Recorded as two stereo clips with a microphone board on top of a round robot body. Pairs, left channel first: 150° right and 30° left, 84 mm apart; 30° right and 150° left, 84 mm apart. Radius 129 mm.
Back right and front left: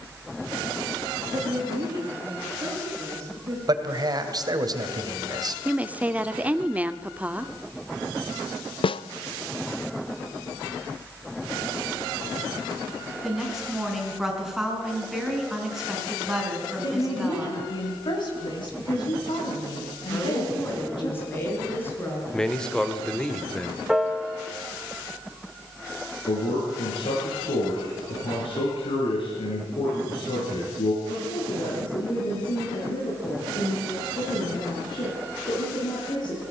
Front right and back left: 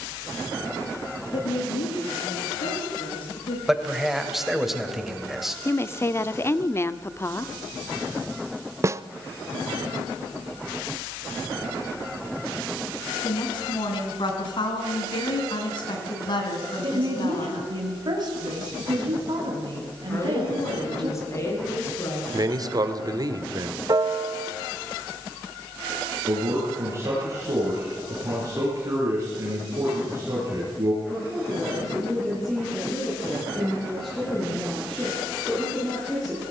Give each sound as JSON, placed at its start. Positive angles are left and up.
{"t": 1.3, "sound": "a woman speaking", "azimuth_deg": -30, "distance_m": 10.0}
{"t": 3.7, "sound": "a man speaking", "azimuth_deg": 65, "distance_m": 2.5}
{"t": 5.7, "sound": "a woman speaking", "azimuth_deg": -25, "distance_m": 1.0}
{"t": 8.8, "sound": "a snare drum", "azimuth_deg": -155, "distance_m": 0.6}
{"t": 13.2, "sound": "a woman speaking", "azimuth_deg": -55, "distance_m": 5.5}
{"t": 16.8, "sound": "a woman speaking", "azimuth_deg": -175, "distance_m": 3.5}
{"t": 20.1, "sound": "a woman speaking", "azimuth_deg": -85, "distance_m": 7.5}
{"t": 22.3, "sound": "a man speaking", "azimuth_deg": 130, "distance_m": 1.9}
{"t": 23.9, "sound": "a piano", "azimuth_deg": 110, "distance_m": 1.4}
{"t": 26.3, "sound": "a man speaking", "azimuth_deg": -155, "distance_m": 7.0}
{"t": 31.0, "sound": "a woman speaking", "azimuth_deg": -115, "distance_m": 8.5}